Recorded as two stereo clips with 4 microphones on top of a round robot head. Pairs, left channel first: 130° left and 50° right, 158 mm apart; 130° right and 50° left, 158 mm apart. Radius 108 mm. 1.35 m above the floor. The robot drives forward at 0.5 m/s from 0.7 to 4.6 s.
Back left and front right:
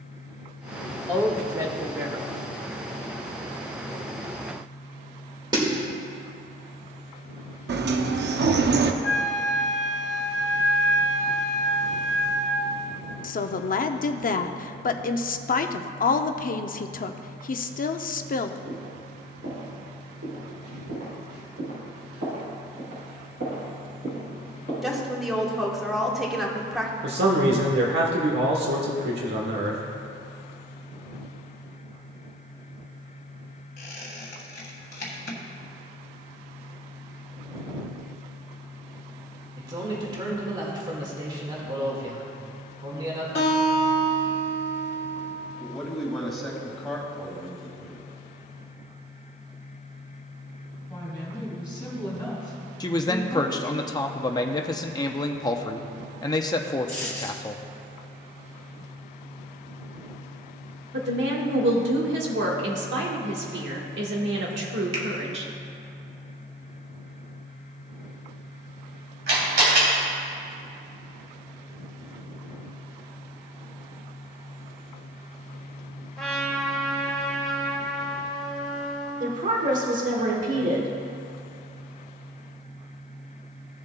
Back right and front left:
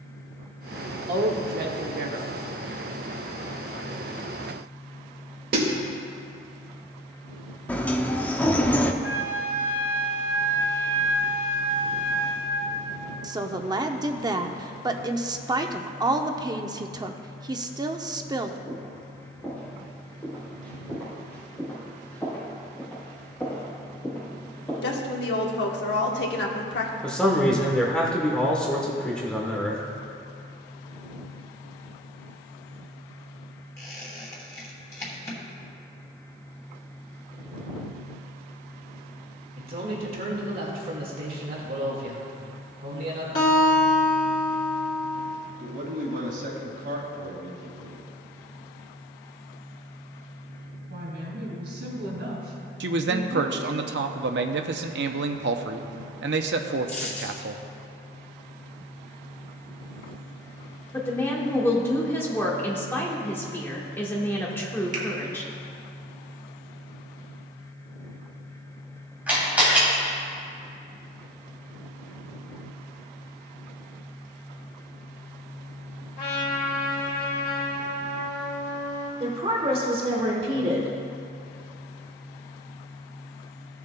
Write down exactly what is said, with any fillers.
All will be taken care of. So the lad did that, but in spite of all the pains he took, he still spilled. Just when the old folks are all taken up with practice. For some reason, there have to be all sorts of creatures on the earth. It's only to turn to the left from the station at Borovia. Only enough. What do we want a second cart for? Why, man, it was simple enough. She was then perched on the top of a magnificent ambling palfrey, and they set forth to the castle. But the man who will do his work in spite of his fear is a man of true courage. Their progress was never impeded.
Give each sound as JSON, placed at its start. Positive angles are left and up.
{"t": 1.1, "sound": "a man speaking", "azimuth_deg": 20, "distance_m": 1.2}
{"t": 5.5, "sound": "a snare drum", "azimuth_deg": 15, "distance_m": 1.8}
{"t": 7.7, "sound": "a sliding door", "azimuth_deg": -50, "distance_m": 0.6}
{"t": 9.0, "sound": "a flute", "azimuth_deg": -175, "distance_m": 2.5}
{"t": 13.2, "sound": "a woman speaking", "azimuth_deg": 110, "distance_m": 0.6}
{"t": 18.7, "sound": "footsteps", "azimuth_deg": -50, "distance_m": 3.0}
{"t": 24.8, "sound": "a woman speaking", "azimuth_deg": -135, "distance_m": 1.1}
{"t": 27.0, "sound": "a man speaking", "azimuth_deg": -50, "distance_m": 1.1}
{"t": 33.8, "sound": "a squeak", "azimuth_deg": 160, "distance_m": 1.5}
{"t": 39.6, "sound": "a man speaking", "azimuth_deg": 15, "distance_m": 1.8}
{"t": 43.4, "sound": "a guitar", "azimuth_deg": -170, "distance_m": 2.0}
{"t": 45.6, "sound": "a man speaking", "azimuth_deg": 40, "distance_m": 2.0}
{"t": 50.9, "sound": "a woman speaking", "azimuth_deg": 55, "distance_m": 3.0}
{"t": 52.8, "sound": "a man speaking", "azimuth_deg": 65, "distance_m": 0.6}
{"t": 56.9, "sound": "a dropped coin", "azimuth_deg": -155, "distance_m": 0.7}
{"t": 60.9, "sound": "a woman speaking", "azimuth_deg": -55, "distance_m": 1.5}
{"t": 64.9, "sound": "a finger snap", "azimuth_deg": 5, "distance_m": 1.7}
{"t": 69.3, "sound": "a camera shutter", "azimuth_deg": -35, "distance_m": 3.5}
{"t": 76.2, "sound": "a trumpet", "azimuth_deg": -140, "distance_m": 2.5}
{"t": 79.2, "sound": "a woman speaking", "azimuth_deg": -10, "distance_m": 1.2}